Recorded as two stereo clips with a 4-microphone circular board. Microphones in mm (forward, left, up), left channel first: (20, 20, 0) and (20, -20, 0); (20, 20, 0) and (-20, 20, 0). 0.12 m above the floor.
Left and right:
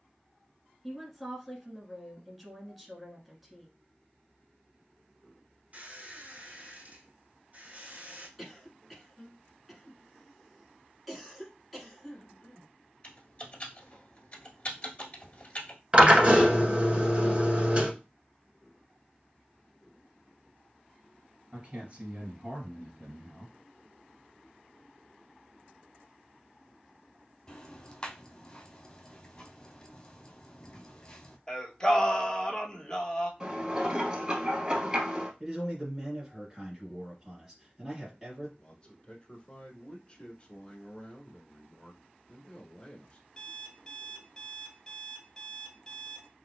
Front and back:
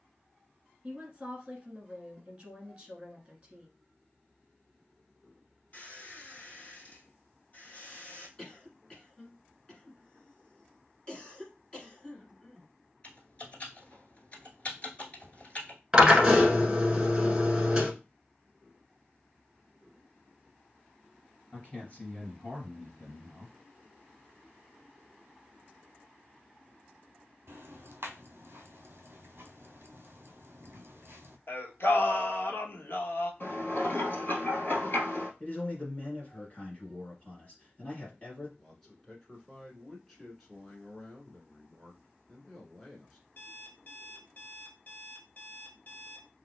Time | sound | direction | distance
0.8 | a woman speaking | 175° left | 1.2 m
5.7 | a squeak | 50° right | 1.5 m
8.4 | a cough | straight ahead | 1.4 m
13.0 | typing on a keyboard | 45° left | 1.2 m
15.9 | a drill | 120° right | 1.1 m
21.5 | a man speaking | 45° right | 2.5 m
27.5 | ticking | 150° left | 0.8 m
31.5 | singing | 20° left | 0.8 m
33.4 | dishes clattering | 30° right | 1.6 m
35.4 | a man speaking | 30° right | 1.9 m
38.6 | a man speaking | 85° left | 1.1 m
43.4 | an alarm clock | 15° left | 1.2 m